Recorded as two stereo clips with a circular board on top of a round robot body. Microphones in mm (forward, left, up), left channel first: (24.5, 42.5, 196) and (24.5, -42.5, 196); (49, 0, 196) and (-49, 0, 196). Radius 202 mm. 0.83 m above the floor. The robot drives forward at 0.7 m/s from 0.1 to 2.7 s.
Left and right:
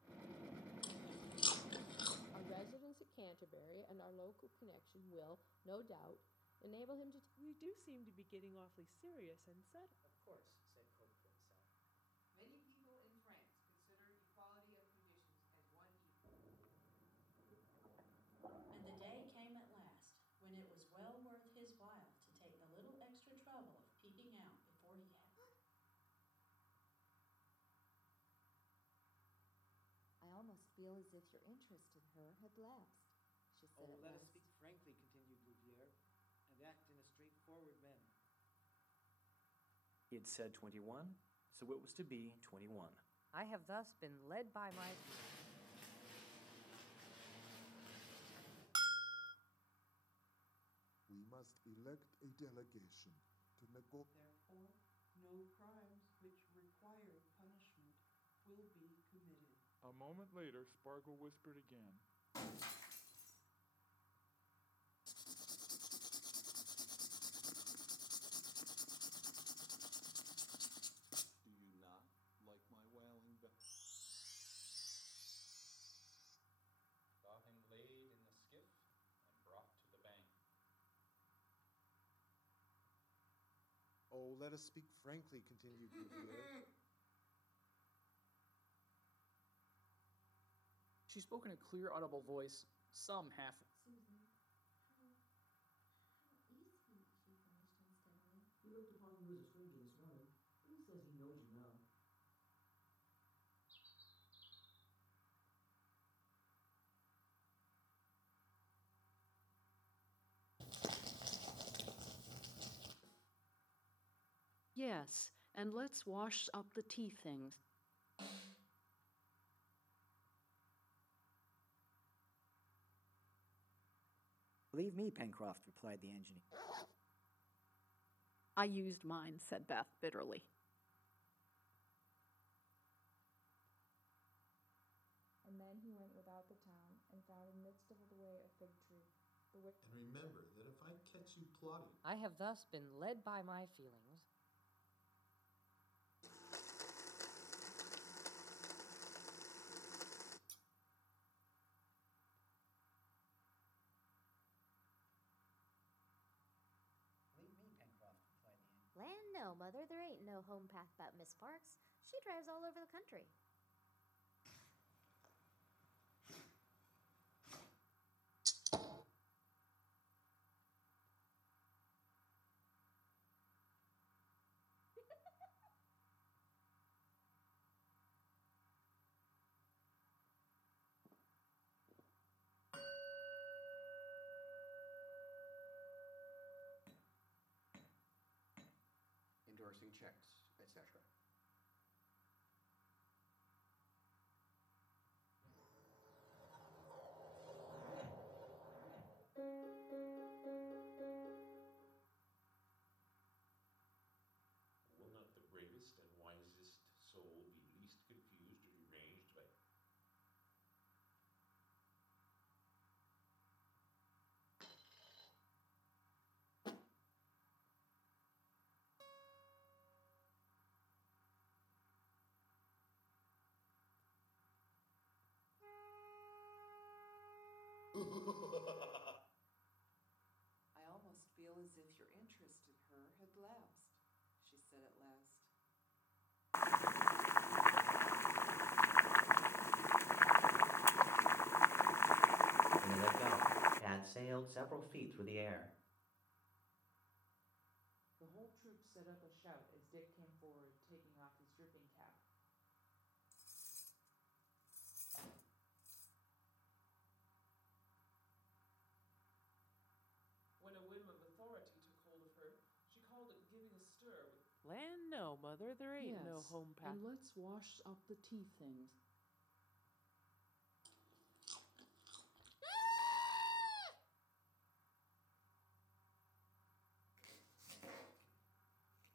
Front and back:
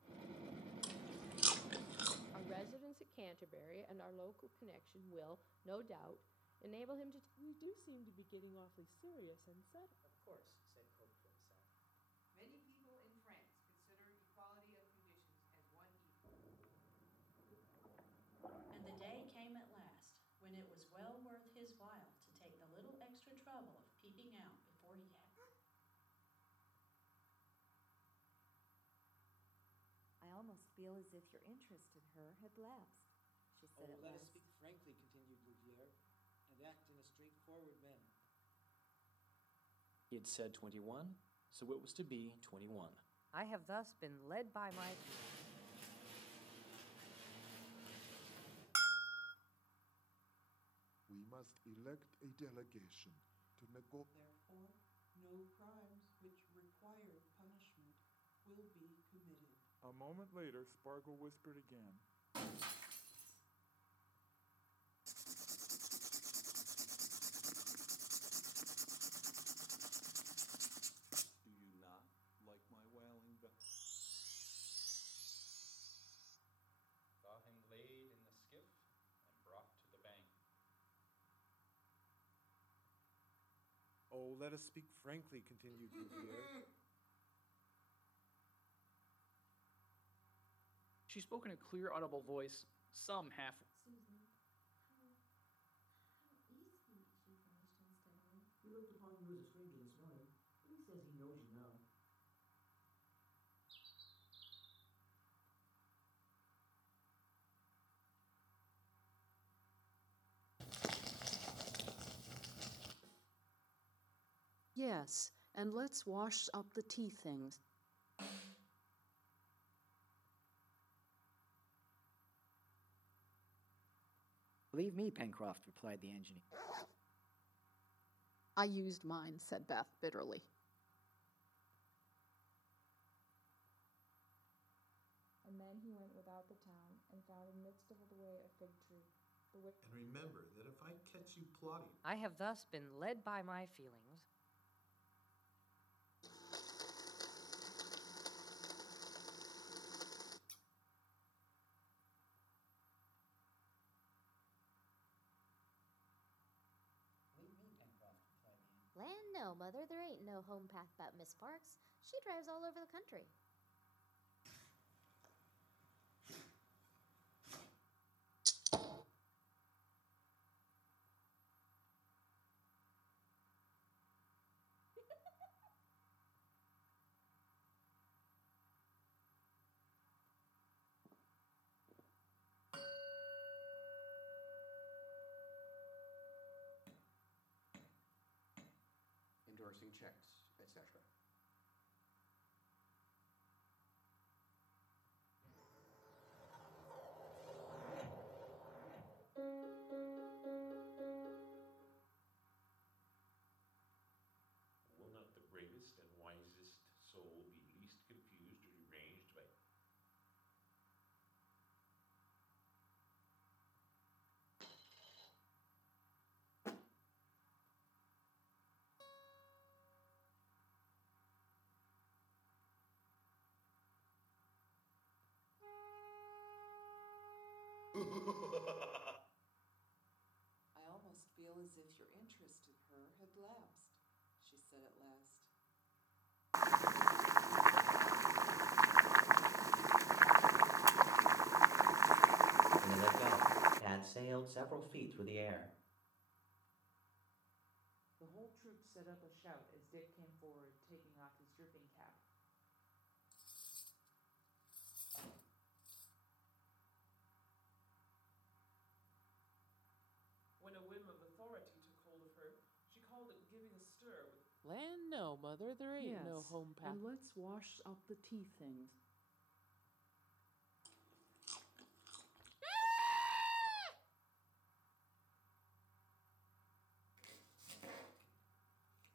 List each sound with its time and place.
0.8 s chewing: 95° left, 3 m; by 2.2 s 115° left, 3 m
2.3 s a woman speaking: 75° left, 0.8 m; by 7.3 s 100° left, 0.7 m
7.4 s a woman speaking: straight ahead, 0.9 m
10.0 s a man speaking: 135° right, 4 m
12.3 s a man speaking: 120° right, 9.5 m
16.2 s a splash: 85° right, 3 m
18.7 s a woman speaking: 100° right, 7.5 m
25.4 s a gasp: 115° left, 3.5 m
30.2 s a woman speaking: 115° left, 1.3 m
33.8 s a man speaking: 160° left, 2.5 m
40.1 s a man speaking: 150° right, 0.9 m
43.3 s a man speaking: 130° right, 0.6 m
44.7 s footsteps: straight behind, 6.5 m; by 48.6 s 165° right, 8 m
48.8 s a bell: 115° right, 0.9 m
51.1 s a man speaking: 105° left, 1.2 m
54.1 s a woman speaking: 160° left, 6 m
59.8 s a man speaking: 145° right, 1.0 m
62.3 s breaking glass: 140° left, 5.5 m
65.1 s writing: 120° left, 1.2 m
71.4 s a man speaking: 60° right, 2.0 m
73.6 s a chime: straight behind, 0.6 m
77.2 s a man speaking: 80° right, 5.5 m
84.1 s a man speaking: 120° left, 0.9 m
85.7 s laughter: straight behind, 6 m
91.1 s a man speaking: 75° right, 1.1 m
93.7 s a woman speaking: 125° left, 6 m
98.6 s a man speaking: 125° left, 4.5 m
103.7 s a bird: 160° right, 1.1 m
110.6 s crumpling: 85° right, 0.7 m
113.0 s a snare drum: 135° left, 6.5 m
114.8 s a woman speaking: 155° left, 0.8 m
118.2 s a snare drum: 115° right, 6 m
124.7 s a man speaking: 120° right, 0.7 m
126.5 s a zipper: 55° left, 0.5 m
128.6 s a woman speaking: 30° left, 0.5 m
135.4 s a woman speaking: 135° right, 1.6 m
139.8 s a man speaking: 120° left, 4 m
142.0 s a man speaking: 85° right, 0.6 m
146.2 s a blender: 40° left, 0.8 m
150.5 s scissors: 80° right, 0.6 m
157.3 s a man speaking: 20° right, 4.5 m
158.9 s a woman speaking: 140° right, 1.0 m
164.4 s a whoosh: 170° left, 4.5 m
168.4 s a gunshot: 130° right, 0.7 m
175.0 s a giggle: 170° left, 0.6 m
181.1 s footsteps: 135° right, 1.6 m; by 182.1 s 50° right, 0.9 m
182.7 s a bell: 160° left, 6.5 m
186.9 s hammering: 155° right, 4.5 m
189.5 s a man speaking: 55° right, 3.5 m
195.4 s a whoosh: 95° right, 4.5 m
199.3 s a piano: 145° left, 8 m
204.8 s a man speaking: 110° right, 6 m
214.6 s a dropped coin: 170° right, 7 m
216.7 s a thud: 65° left, 1.1 m
219.0 s a guitar: 45° right, 2.5 m
225.6 s a flute: 145° right, 2.5 m
227.9 s laughter: 90° left, 1.9 m
230.8 s a woman speaking: 155° right, 3.5 m
236.5 s boiling: 140° left, 0.7 m
242.8 s a man speaking: 160° right, 5.5 m
248.2 s a woman speaking: 125° right, 3.5 m
253.3 s cutlery clinking: 30° left, 1.6 m
255.1 s a gunshot: 175° left, 7.5 m
260.6 s a woman speaking: 115° right, 6.5 m
264.6 s a woman speaking: 155° left, 0.6 m
266.0 s a woman speaking: 110° right, 1.1 m
270.9 s chewing: 115° right, 1.9 m
272.6 s a scream: 105° left, 1.7 m
277.2 s chopping: 145° right, 5 m